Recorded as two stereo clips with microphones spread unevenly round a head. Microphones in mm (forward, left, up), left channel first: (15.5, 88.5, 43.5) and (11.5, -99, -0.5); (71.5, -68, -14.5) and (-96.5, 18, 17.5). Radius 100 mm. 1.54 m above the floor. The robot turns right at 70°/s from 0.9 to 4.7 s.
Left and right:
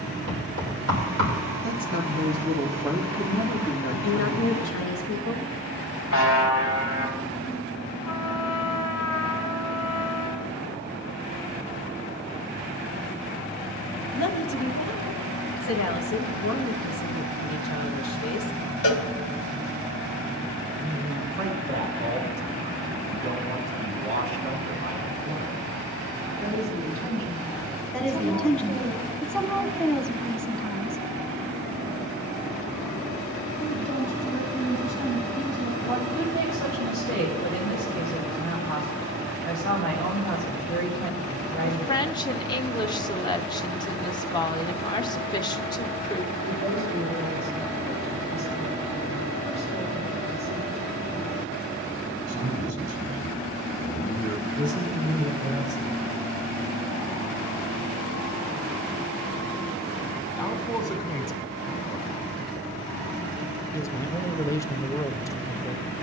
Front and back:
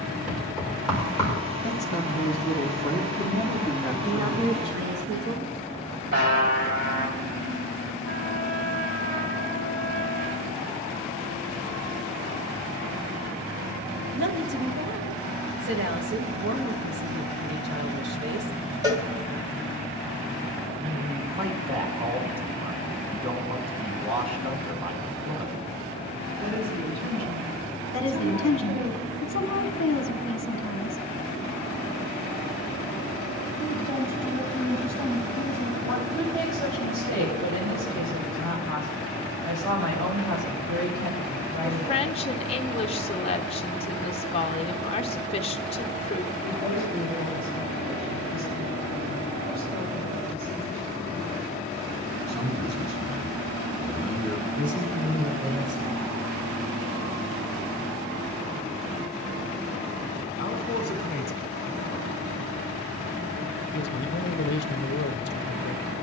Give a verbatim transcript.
Let's have those little fight could never be Not when you have naturalized. Chinese people. Lovely to be back, said Allison, warmly kissing her pretty childish face. You fight back all the time. You don't want to be washed under by the flood. That is the intention. That is the intention, but somehow it fails at me sometimes. Please don't directly understand the reason. One could make such a mistake, but in this case it was not possible. I saw my own cousin, Harry Kennedy, right. The French and English selections in this volume are sufficient to prove. He goes through the whole Some businessmen when you're physically advancing. How close acquaintance? He is my only relation in the world, Mister Pickwick.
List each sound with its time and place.
0.3 s knocking: 120° right, 5.5 m; by 1.3 s 90° right, 5.5 m
1.6 s a woman speaking: 95° right, 2.5 m; by 4.6 s 115° left, 2.5 m
3.9 s a woman speaking: 55° left, 1.2 m; by 5.5 s 110° left, 1.2 m
6.1 s a buzzer: 105° left, 4.5 m
8.1 s a trumpet: 95° left, 2 m
14.1 s a woman speaking: 110° left, 1.0 m
18.8 s a cowbell: 80° left, 1.3 m
20.8 s a man speaking: 145° right, 2.5 m
26.4 s a woman speaking: 170° right, 3 m
27.9 s a woman speaking: 5° left, 1.1 m
33.6 s a woman speaking: 160° right, 8.5 m
35.8 s a woman speaking: 165° left, 8 m
41.6 s a woman speaking: 35° left, 0.7 m
46.4 s a woman speaking: 155° left, 4.5 m
52.3 s a man speaking: 165° right, 4.5 m
54.5 s a man speaking: 160° right, 3.5 m
60.4 s a man speaking: 20° left, 1.8 m
63.7 s a man speaking: 15° left, 0.6 m